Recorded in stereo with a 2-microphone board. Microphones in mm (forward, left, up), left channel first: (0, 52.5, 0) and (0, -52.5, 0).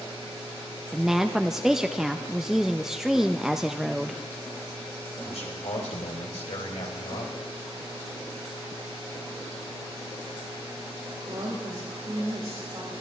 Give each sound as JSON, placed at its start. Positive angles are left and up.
{"t": 0.9, "sound": "a woman speaking", "side_deg": -5, "distance_m": 0.6}
{"t": 5.2, "sound": "a man speaking", "side_deg": 85, "distance_m": 3.5}
{"t": 11.3, "sound": "a woman speaking", "side_deg": -60, "distance_m": 3.0}